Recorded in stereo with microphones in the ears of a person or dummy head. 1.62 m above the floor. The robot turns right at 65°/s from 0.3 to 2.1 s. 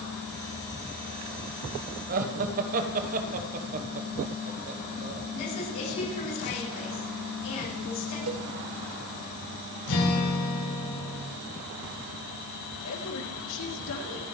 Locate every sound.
2.1 s laughter: 45° right (ahead or behind), 1.3 m
5.3 s a woman speaking: 70° left (ahead or behind), 8.5 m
8.3 s a cowbell: 70° right (ahead or behind), 2 m
9.9 s a guitar: 75° left (ahead or behind), 8 m
12.8 s a woman speaking: 70° left (ahead or behind), 3 m